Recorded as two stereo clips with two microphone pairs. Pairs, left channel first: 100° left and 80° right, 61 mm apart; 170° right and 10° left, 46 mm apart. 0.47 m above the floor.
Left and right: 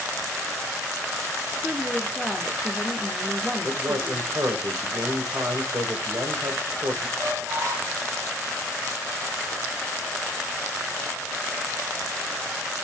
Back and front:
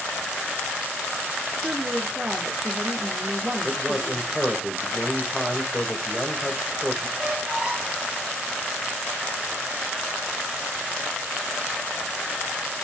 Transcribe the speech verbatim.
It was imperative to gain time so that the untouched portion.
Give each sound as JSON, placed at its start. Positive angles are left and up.
{"t": 1.6, "sound": "a woman speaking", "azimuth_deg": 0, "distance_m": 1.0}
{"t": 3.6, "sound": "a man speaking", "azimuth_deg": -65, "distance_m": 2.0}
{"t": 7.2, "sound": "a squeak", "azimuth_deg": -60, "distance_m": 2.5}